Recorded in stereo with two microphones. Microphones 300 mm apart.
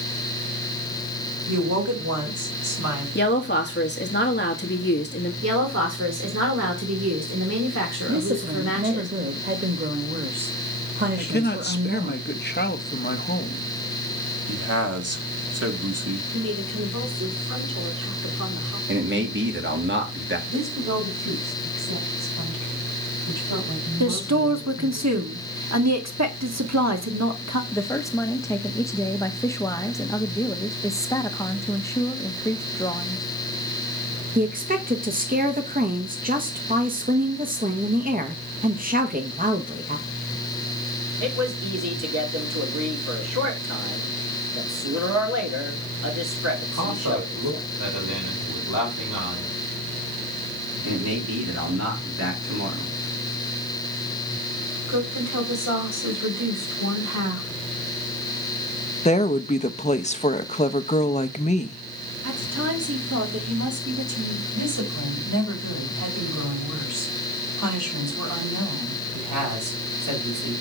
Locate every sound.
1.5 s a woman speaking: 80° right, 4 m
3.1 s a woman speaking: 35° left (ahead or behind), 1.6 m
5.4 s a woman speaking: 60° right (ahead or behind), 2.5 m
8.1 s a woman speaking: 35° right (ahead or behind), 1.0 m
11.2 s a man speaking: 35° left (ahead or behind), 0.9 m
14.5 s a man speaking: 55° right (ahead or behind), 1.3 m
16.3 s a woman speaking: 75° right (ahead or behind), 3 m
18.9 s a man speaking: 40° right (ahead or behind), 1.7 m
20.5 s a woman speaking: 65° right (ahead or behind), 3.5 m
24.0 s a woman speaking: 60° right (ahead or behind), 1.5 m
27.7 s a woman speaking: 10° left (ahead or behind), 1.0 m
34.4 s a woman speaking: 30° right (ahead or behind), 1.1 m
41.2 s a man speaking: 60° right (ahead or behind), 3 m
46.6 s a man speaking: 80° right, 3 m
50.8 s a man speaking: 60° right (ahead or behind), 2.5 m
54.9 s a woman speaking: 80° right, 4 m
59.0 s a woman speaking: 25° left (ahead or behind), 0.6 m
62.2 s a woman speaking: 55° right (ahead or behind), 2.5 m
64.5 s a woman speaking: 80° right, 4.5 m
69.1 s a man speaking: 75° right (ahead or behind), 4 m